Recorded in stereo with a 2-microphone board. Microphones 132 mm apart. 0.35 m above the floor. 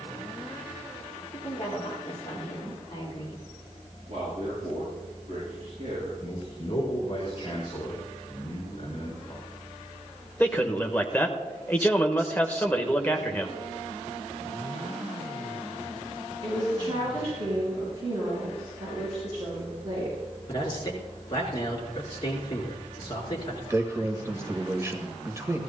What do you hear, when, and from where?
1.3 s a woman speaking: 30° left (ahead or behind), 8 m
4.1 s a man speaking: 40° right (ahead or behind), 8 m
6.2 s a man speaking: 40° left (ahead or behind), 4 m
10.4 s a man speaking: 15° left (ahead or behind), 1.2 m
16.4 s a woman speaking: 35° right (ahead or behind), 7 m
20.5 s a man speaking: 30° left (ahead or behind), 5 m
23.7 s a man speaking: 20° right (ahead or behind), 1.5 m